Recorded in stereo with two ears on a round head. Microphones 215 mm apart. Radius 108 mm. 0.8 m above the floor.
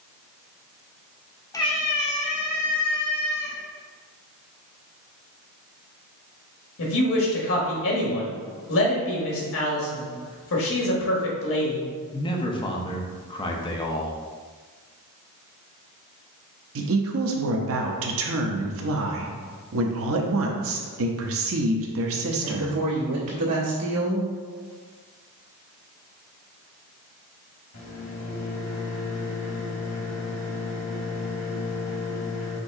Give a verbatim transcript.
If you wish to copy anyone, let it be Miss Allison, for she is a perfect lady. Never, father, cried they all. The eagles were about to turn and fly, when all at once they perceived their sister. And before you went to the Bastille?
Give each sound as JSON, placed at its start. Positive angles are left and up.
{"t": 1.5, "sound": "a cat meowing", "side_deg": 15, "distance_m": 0.7}
{"t": 6.8, "sound": "a woman speaking", "side_deg": 60, "distance_m": 1.5}
{"t": 12.1, "sound": "a man speaking", "side_deg": 20, "distance_m": 0.7}
{"t": 16.8, "sound": "a woman speaking", "side_deg": -60, "distance_m": 0.7}
{"t": 22.4, "sound": "a woman speaking", "side_deg": -75, "distance_m": 1.6}
{"t": 27.7, "sound": "a microwave", "side_deg": 70, "distance_m": 1.2}